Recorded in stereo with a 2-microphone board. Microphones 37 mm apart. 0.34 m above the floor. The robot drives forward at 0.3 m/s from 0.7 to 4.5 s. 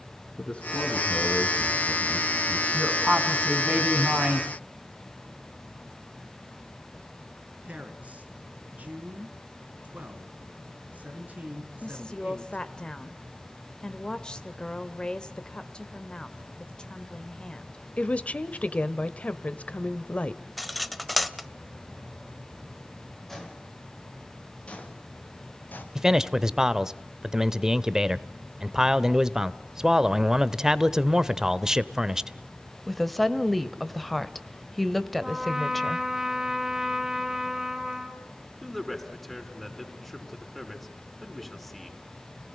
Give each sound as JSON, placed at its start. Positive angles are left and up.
{"t": 0.4, "sound": "a man speaking", "side_deg": 35, "distance_m": 4.0}
{"t": 2.7, "sound": "a woman speaking", "side_deg": -30, "distance_m": 3.0}
{"t": 7.7, "sound": "a man speaking", "side_deg": -40, "distance_m": 3.5}
{"t": 11.8, "sound": "a woman speaking", "side_deg": 25, "distance_m": 1.1}
{"t": 18.0, "sound": "a woman speaking", "side_deg": 40, "distance_m": 1.0}
{"t": 20.6, "sound": "cutlery clinking", "side_deg": 0, "distance_m": 1.0}
{"t": 23.3, "sound": "footsteps", "side_deg": 10, "distance_m": 4.5}
{"t": 25.9, "sound": "a man speaking", "side_deg": -15, "distance_m": 0.9}
{"t": 32.9, "sound": "a woman speaking", "side_deg": 5, "distance_m": 1.3}
{"t": 35.2, "sound": "a trumpet", "side_deg": -10, "distance_m": 3.5}
{"t": 38.6, "sound": "a man speaking", "side_deg": 5, "distance_m": 4.5}